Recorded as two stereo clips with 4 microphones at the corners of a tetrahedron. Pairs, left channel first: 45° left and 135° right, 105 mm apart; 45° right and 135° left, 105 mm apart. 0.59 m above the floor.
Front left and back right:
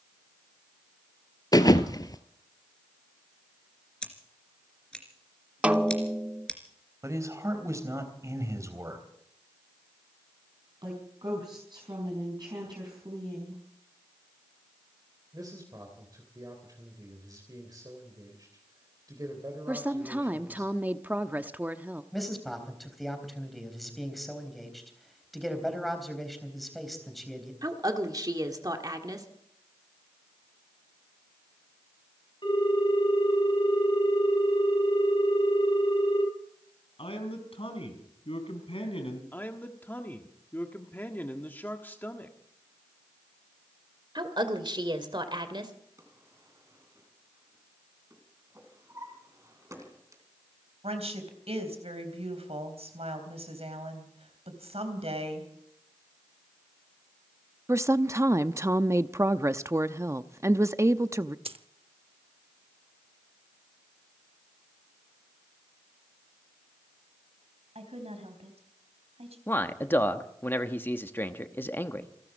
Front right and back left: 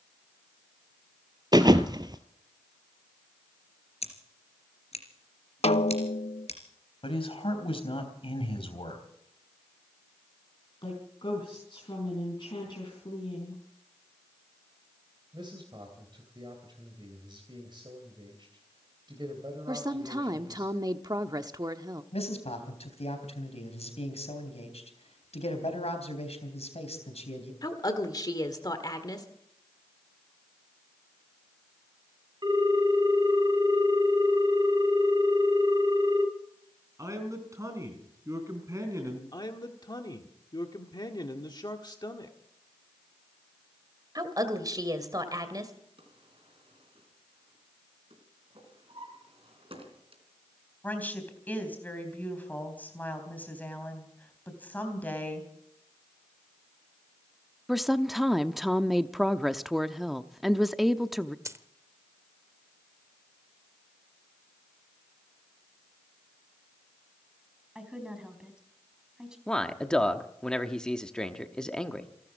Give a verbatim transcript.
But his heart was not in his work. Like ghosts from an enchanter fleeing. Missus Botham took the opportunity of his being so engaged to get a better For some time, Tom made progress toward help. Missus Botham took the opportunity of his being so engaged to get a better observation of his face than she had yet. How ugly she is, thought Agnes. I am the tunny, your companion, and I am the tunny, your companion in the shark's stomach. How ugly she is, thought Agnes. Friendship is very beautiful, smiled Missus Allen, but someday... For some time, Tom made progress toward health and was able to... Re I could not help it. I Why, a dog, whenever he sees a stranger, is angry.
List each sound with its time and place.
1.5 s a thud: 90° left, 1.0 m
4.0 s scissors: 35° right, 3 m
5.6 s a snare drum: 55° right, 0.6 m
7.0 s a man speaking: 75° right, 3.5 m
10.8 s a woman speaking: 90° right, 4.5 m
15.3 s a man speaking: 175° left, 3 m
19.7 s a woman speaking: 160° left, 0.9 m
22.1 s a man speaking: 45° right, 3.5 m
27.6 s a woman speaking: 90° right, 1.8 m
32.4 s a ringtone: 85° left, 3 m
37.0 s a man speaking: 75° left, 4.5 m
39.3 s a man speaking: 20° right, 1.4 m
44.1 s a woman speaking: 175° right, 2.5 m
46.0 s a drawer: 165° left, 3.5 m
50.8 s a woman speaking: 120° right, 3.5 m
57.7 s a woman speaking: 140° right, 0.6 m
61.5 s a dropped coin: 165° right, 0.7 m
67.8 s a woman speaking: 140° right, 3.5 m
69.5 s a man speaking: 25° left, 1.0 m